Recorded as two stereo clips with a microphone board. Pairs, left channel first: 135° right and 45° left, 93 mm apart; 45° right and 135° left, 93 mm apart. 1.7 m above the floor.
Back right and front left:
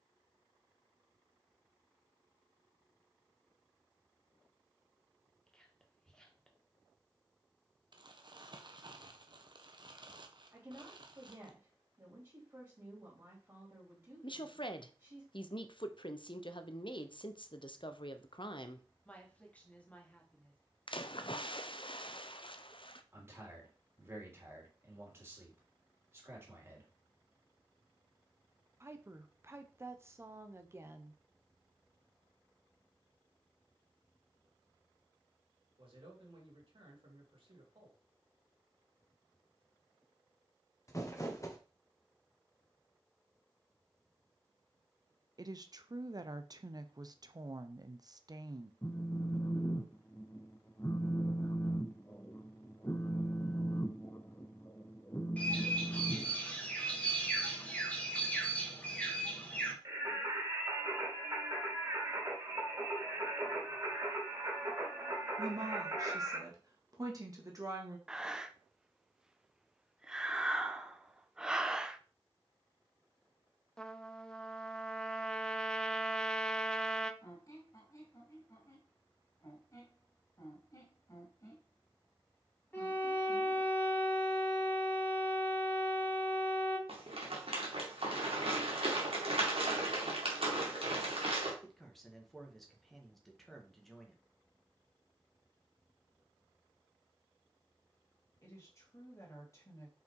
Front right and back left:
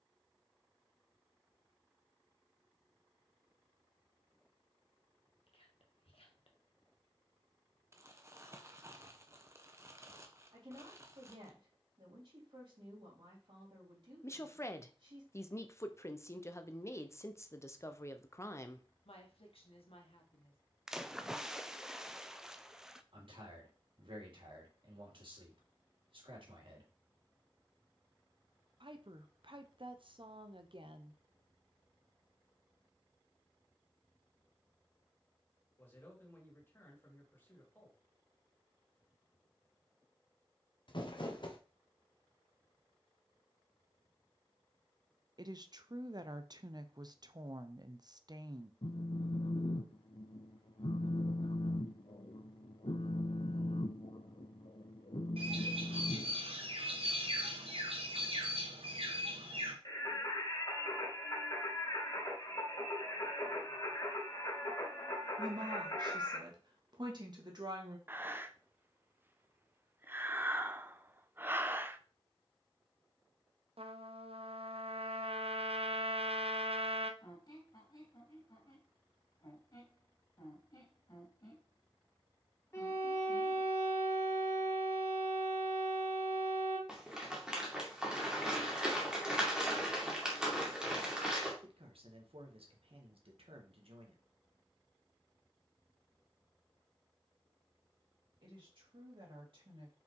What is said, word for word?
I cannot forget that when she first knew what my father would do. Monsieur Fred, these neat footprints seem to have been made since the discovery of the crime. My affliction is my happiness. I'm tired, very tired, and want to sleep. Scratch my head. Piper, pipe that song again. Was it open when you returned from your pursuit of Holt? It is true that our tunic was torn and stained. Mamma, she said, pointing to the drawing room. And four of his companions determined to join her. It is true that our tunic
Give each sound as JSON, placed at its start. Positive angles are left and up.
{"t": 5.5, "sound": "whispering", "azimuth_deg": -55, "distance_m": 2.0}
{"t": 7.9, "sound": "crumpling", "azimuth_deg": 75, "distance_m": 0.9}
{"t": 10.5, "sound": "a woman speaking", "azimuth_deg": 110, "distance_m": 3.5}
{"t": 14.2, "sound": "a woman speaking", "azimuth_deg": -105, "distance_m": 0.8}
{"t": 19.1, "sound": "a woman speaking", "azimuth_deg": -60, "distance_m": 1.9}
{"t": 20.9, "sound": "a splash", "azimuth_deg": -140, "distance_m": 0.6}
{"t": 23.1, "sound": "a man speaking", "azimuth_deg": 110, "distance_m": 3.0}
{"t": 28.8, "sound": "a woman speaking", "azimuth_deg": 105, "distance_m": 1.0}
{"t": 35.8, "sound": "a man speaking", "azimuth_deg": 25, "distance_m": 2.5}
{"t": 40.9, "sound": "crumpling", "azimuth_deg": -80, "distance_m": 1.3}
{"t": 45.4, "sound": "a woman speaking", "azimuth_deg": 90, "distance_m": 0.7}
{"t": 48.8, "sound": "a phone buzzing", "azimuth_deg": -70, "distance_m": 0.8}
{"t": 55.4, "sound": "a bird", "azimuth_deg": 150, "distance_m": 1.6}
{"t": 59.9, "sound": "singing", "azimuth_deg": -5, "distance_m": 2.5}
{"t": 65.4, "sound": "a woman speaking", "azimuth_deg": 95, "distance_m": 2.0}
{"t": 68.1, "sound": "breathing", "azimuth_deg": 115, "distance_m": 0.6}
{"t": 73.8, "sound": "a trumpet", "azimuth_deg": 145, "distance_m": 0.6}
{"t": 77.2, "sound": "a squeak", "azimuth_deg": -85, "distance_m": 3.5}
{"t": 82.7, "sound": "a violin", "azimuth_deg": -80, "distance_m": 1.6}
{"t": 86.9, "sound": "a rattle", "azimuth_deg": 55, "distance_m": 2.0}
{"t": 91.6, "sound": "a man speaking", "azimuth_deg": 135, "distance_m": 1.6}
{"t": 98.4, "sound": "a woman speaking", "azimuth_deg": 165, "distance_m": 3.0}